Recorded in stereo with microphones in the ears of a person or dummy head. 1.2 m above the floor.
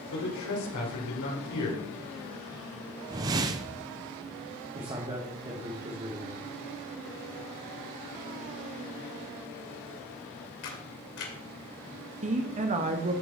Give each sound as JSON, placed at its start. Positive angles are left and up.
{"t": 0.1, "sound": "a man speaking", "side_deg": 70, "distance_m": 4.0}
{"t": 3.1, "sound": "a whoosh", "side_deg": -20, "distance_m": 0.6}
{"t": 4.7, "sound": "a man speaking", "side_deg": -30, "distance_m": 2.5}
{"t": 10.6, "sound": "a camera shutter", "side_deg": 70, "distance_m": 2.5}
{"t": 12.2, "sound": "a woman speaking", "side_deg": -35, "distance_m": 1.3}